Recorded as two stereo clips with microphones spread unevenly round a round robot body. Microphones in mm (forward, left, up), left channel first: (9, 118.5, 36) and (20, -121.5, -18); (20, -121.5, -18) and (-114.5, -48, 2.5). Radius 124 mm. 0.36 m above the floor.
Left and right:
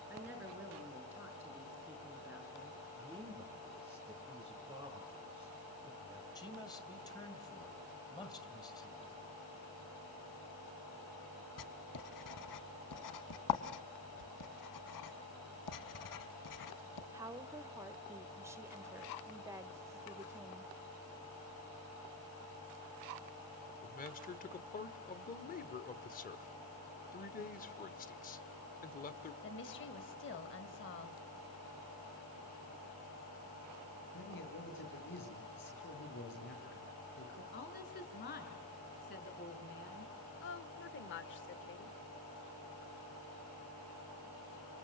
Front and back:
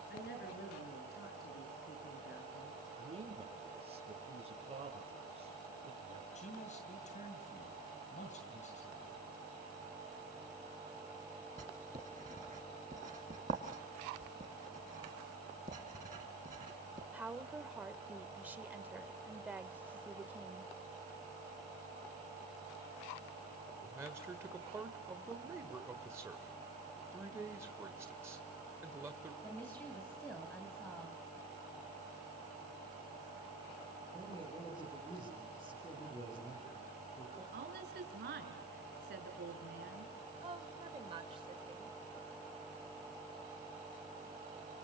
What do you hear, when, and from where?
0.1 s a woman speaking: 5° right, 5.5 m
3.0 s a man speaking: 165° right, 4.5 m
6.3 s a man speaking: 15° left, 2 m
11.6 s writing: 90° left, 1.4 m
17.1 s a woman speaking: 125° right, 0.9 m
23.8 s a man speaking: 85° left, 1.3 m
29.4 s a woman speaking: 50° left, 2.5 m
34.1 s a man speaking: 50° left, 8.5 m
37.5 s a woman speaking: 145° left, 5 m
40.4 s a woman speaking: 100° left, 1.0 m